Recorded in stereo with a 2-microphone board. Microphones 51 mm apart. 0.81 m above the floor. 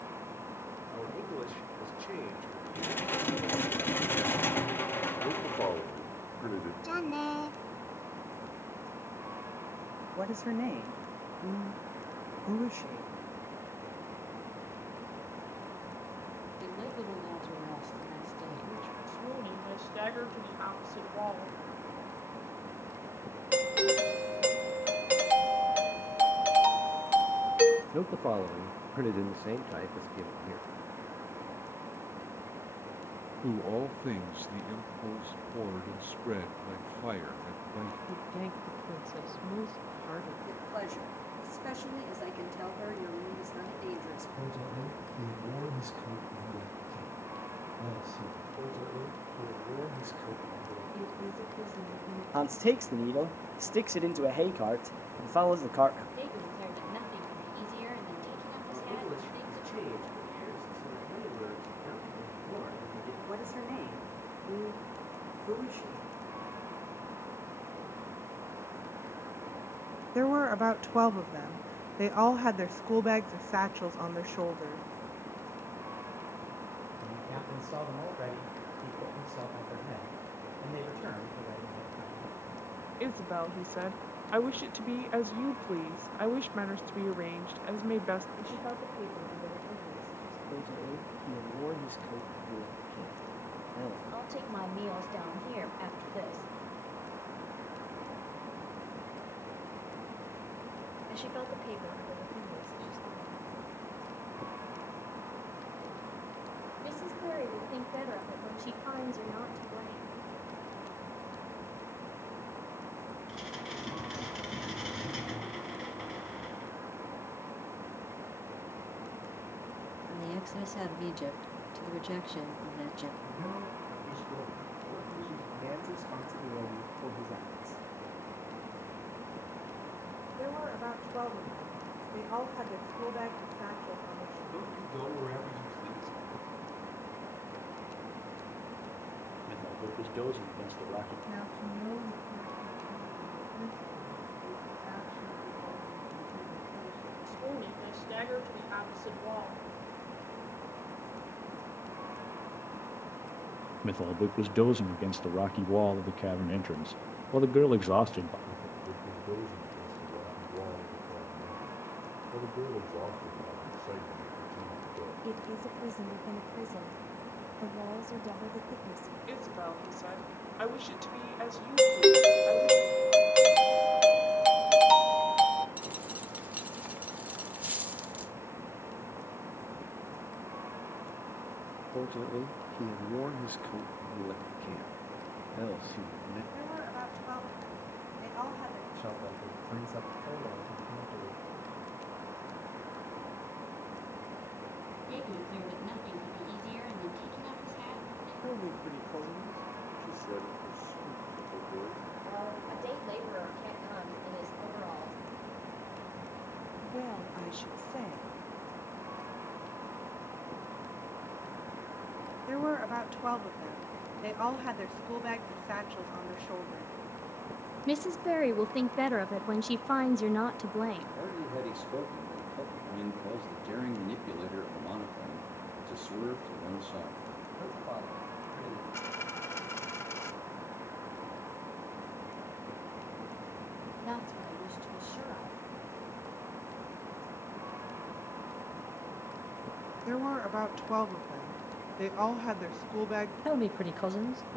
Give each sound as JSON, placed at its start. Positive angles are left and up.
{"t": 0.9, "sound": "a man speaking", "side_deg": -25, "distance_m": 2.5}
{"t": 2.8, "sound": "dishes clattering", "side_deg": 40, "distance_m": 0.6}
{"t": 5.2, "sound": "a man speaking", "side_deg": 65, "distance_m": 1.4}
{"t": 6.8, "sound": "a woman speaking", "side_deg": 5, "distance_m": 0.9}
{"t": 10.1, "sound": "a woman speaking", "side_deg": -55, "distance_m": 1.0}
{"t": 16.6, "sound": "a woman speaking", "side_deg": 0, "distance_m": 2.5}
{"t": 19.1, "sound": "a woman speaking", "side_deg": -70, "distance_m": 3.5}
{"t": 23.5, "sound": "a doorbell", "side_deg": -35, "distance_m": 2.5}
{"t": 27.9, "sound": "a man speaking", "side_deg": -35, "distance_m": 0.7}
{"t": 33.4, "sound": "a man speaking", "side_deg": -35, "distance_m": 0.7}
{"t": 38.1, "sound": "a woman speaking", "side_deg": 20, "distance_m": 0.7}
{"t": 40.5, "sound": "a woman speaking", "side_deg": -60, "distance_m": 2.0}
{"t": 44.4, "sound": "a man speaking", "side_deg": -65, "distance_m": 6.0}
{"t": 48.6, "sound": "a man speaking", "side_deg": -50, "distance_m": 3.5}
{"t": 50.9, "sound": "a woman speaking", "side_deg": -50, "distance_m": 9.0}
{"t": 52.3, "sound": "a man speaking", "side_deg": -55, "distance_m": 0.8}
{"t": 56.1, "sound": "a woman speaking", "side_deg": -55, "distance_m": 3.5}
{"t": 58.7, "sound": "a man speaking", "side_deg": -45, "distance_m": 7.5}
{"t": 63.2, "sound": "a woman speaking", "side_deg": -45, "distance_m": 2.5}
{"t": 70.2, "sound": "a woman speaking", "side_deg": -55, "distance_m": 0.7}
{"t": 77.0, "sound": "a man speaking", "side_deg": -70, "distance_m": 3.0}
{"t": 83.0, "sound": "a woman speaking", "side_deg": -35, "distance_m": 0.6}
{"t": 88.4, "sound": "a woman speaking", "side_deg": -50, "distance_m": 3.0}
{"t": 90.5, "sound": "a man speaking", "side_deg": 35, "distance_m": 1.1}
{"t": 94.1, "sound": "a woman speaking", "side_deg": -60, "distance_m": 4.0}
{"t": 101.1, "sound": "a woman speaking", "side_deg": -20, "distance_m": 3.0}
{"t": 106.8, "sound": "a woman speaking", "side_deg": -75, "distance_m": 3.5}
{"t": 113.3, "sound": "dishes clattering", "side_deg": -15, "distance_m": 5.0}
{"t": 120.1, "sound": "a woman speaking", "side_deg": 10, "distance_m": 1.5}
{"t": 123.2, "sound": "a man speaking", "side_deg": -40, "distance_m": 6.0}
{"t": 125.5, "sound": "a man speaking", "side_deg": -65, "distance_m": 1.5}
{"t": 130.4, "sound": "a woman speaking", "side_deg": -55, "distance_m": 2.5}
{"t": 134.5, "sound": "a man speaking", "side_deg": 5, "distance_m": 2.5}
{"t": 139.5, "sound": "a man speaking", "side_deg": -35, "distance_m": 2.5}
{"t": 141.3, "sound": "a woman speaking", "side_deg": -50, "distance_m": 6.0}
{"t": 147.3, "sound": "a woman speaking", "side_deg": -75, "distance_m": 3.5}
{"t": 153.8, "sound": "a man speaking", "side_deg": 15, "distance_m": 0.6}
{"t": 158.5, "sound": "a man speaking", "side_deg": -80, "distance_m": 2.5}
{"t": 165.2, "sound": "a woman speaking", "side_deg": -55, "distance_m": 1.3}
{"t": 169.3, "sound": "a woman speaking", "side_deg": 0, "distance_m": 2.5}
{"t": 171.8, "sound": "a doorbell", "side_deg": -15, "distance_m": 1.3}
{"t": 175.8, "sound": "a dropped coin", "side_deg": -30, "distance_m": 0.8}
{"t": 181.9, "sound": "a man speaking", "side_deg": 35, "distance_m": 0.8}
{"t": 186.5, "sound": "a woman speaking", "side_deg": -80, "distance_m": 6.0}
{"t": 188.9, "sound": "a man speaking", "side_deg": -60, "distance_m": 4.0}
{"t": 195.1, "sound": "a woman speaking", "side_deg": -25, "distance_m": 9.5}
{"t": 198.4, "sound": "a man speaking", "side_deg": 55, "distance_m": 1.5}
{"t": 202.2, "sound": "a woman speaking", "side_deg": -75, "distance_m": 4.0}
{"t": 206.8, "sound": "a woman speaking", "side_deg": 20, "distance_m": 0.9}
{"t": 212.5, "sound": "a woman speaking", "side_deg": -20, "distance_m": 1.3}
{"t": 217.9, "sound": "a woman speaking", "side_deg": 5, "distance_m": 0.7}
{"t": 221.2, "sound": "a man speaking", "side_deg": -25, "distance_m": 1.9}
{"t": 227.6, "sound": "a man speaking", "side_deg": -45, "distance_m": 5.5}
{"t": 228.9, "sound": "a dropped coin", "side_deg": 55, "distance_m": 1.2}
{"t": 234.0, "sound": "a woman speaking", "side_deg": -35, "distance_m": 4.5}
{"t": 240.1, "sound": "a woman speaking", "side_deg": -10, "distance_m": 1.0}
{"t": 243.4, "sound": "a man speaking", "side_deg": 0, "distance_m": 1.0}